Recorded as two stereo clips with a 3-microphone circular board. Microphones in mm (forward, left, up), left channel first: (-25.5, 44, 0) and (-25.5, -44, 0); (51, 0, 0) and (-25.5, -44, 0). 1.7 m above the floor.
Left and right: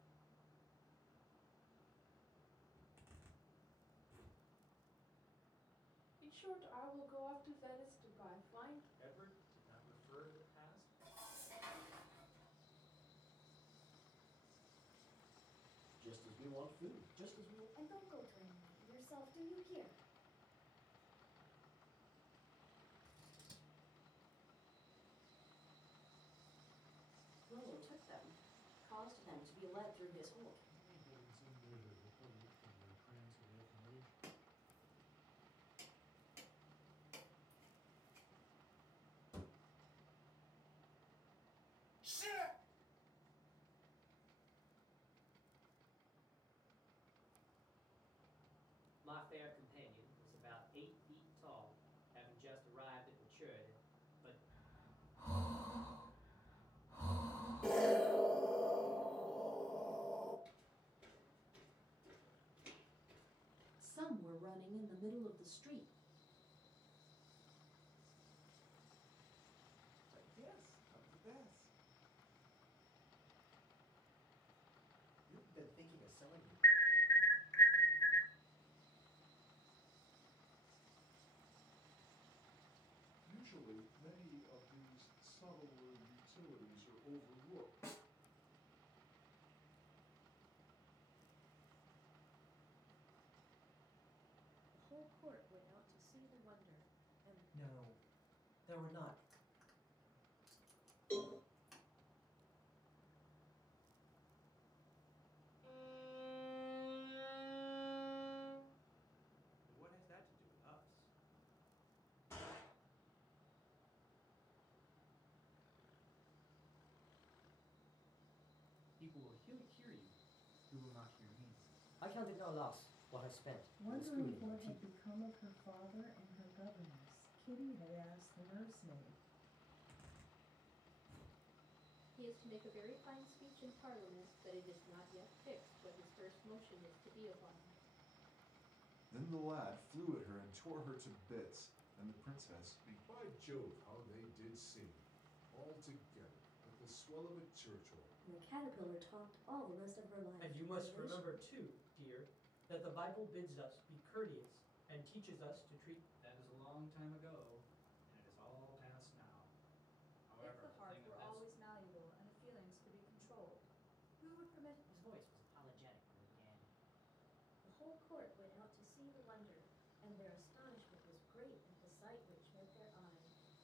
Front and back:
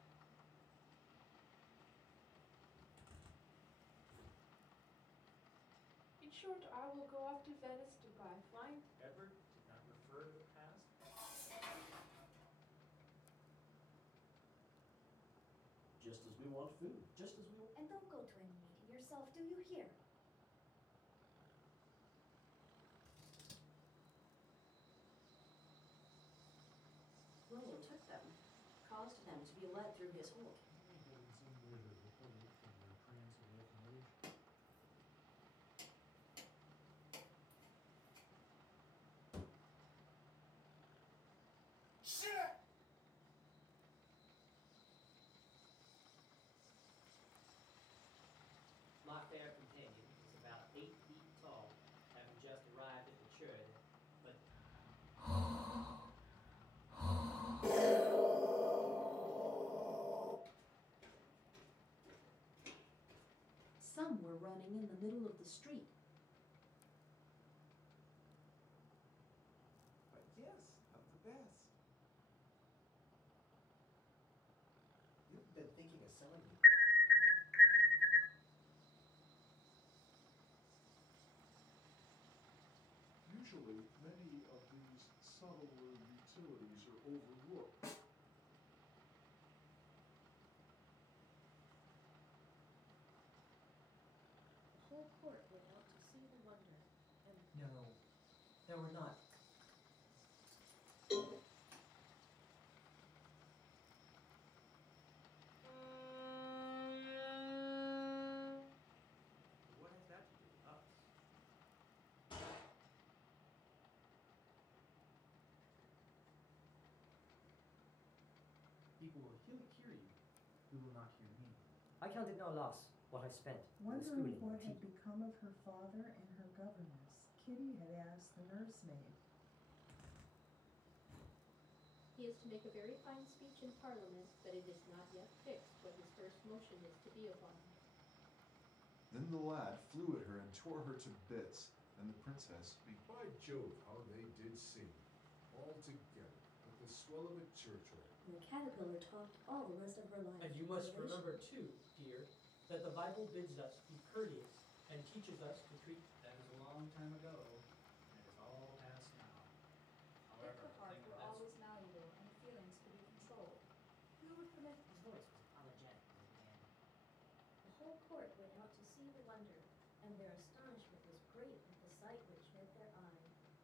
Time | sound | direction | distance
2.8 | a zipper | 150° right | 0.8 m
6.2 | a woman speaking | 130° left | 1.4 m
9.0 | a man speaking | 135° left | 1.1 m
11.0 | dishes clattering | 60° right | 0.8 m
16.0 | a man speaking | 100° right | 0.8 m
17.8 | a woman speaking | 130° left | 1.5 m
23.1 | scissors | 45° right | 0.9 m
27.5 | a woman speaking | 140° left | 1.2 m
30.7 | a man speaking | 10° right | 0.7 m
34.2 | chopping | 150° right | 0.8 m
39.3 | a thud | 120° left | 1.7 m
42.0 | a shout | 170° right | 1.2 m
49.0 | a man speaking | 150° right | 1.0 m
54.5 | breathing | 115° left | 2.0 m
57.6 | an explosion | 150° left | 1.8 m
60.5 | footsteps | 25° right | 1.8 m
63.8 | a woman speaking | 50° right | 0.5 m
70.1 | a woman speaking | 30° right | 1.0 m
75.3 | a man speaking | 45° left | 0.9 m
76.6 | an alarm | 110° left | 0.6 m
83.3 | a man speaking | 80° left | 1.2 m
87.8 | a snare drum | 55° left | 0.8 m
94.7 | a woman speaking | 145° right | 0.5 m
97.5 | a woman speaking | 55° left | 1.3 m
99.3 | crushing | 175° right | 0.9 m
101.1 | a cowbell | 130° left | 1.1 m
105.6 | a violin | 75° left | 1.5 m
109.7 | a man speaking | 150° left | 0.7 m
112.3 | a gunshot | 35° left | 0.7 m
119.0 | a man speaking | 160° right | 0.7 m
122.0 | a man speaking | 95° left | 0.6 m
123.8 | a woman speaking | 130° left | 1.5 m
129.7 | a zipper | 100° right | 0.6 m
132.2 | a woman speaking | 50° right | 0.8 m
139.1 | a man speaking | 85° right | 0.6 m
143.1 | a man speaking | 145° left | 0.8 m
148.2 | a woman speaking | 135° right | 0.6 m
150.4 | a woman speaking | 45° left | 1.2 m
156.1 | a man speaking | 135° left | 1.6 m
160.4 | a woman speaking | 25° left | 0.7 m
164.9 | a man speaking | 115° right | 0.7 m
167.6 | a woman speaking | 40° left | 0.9 m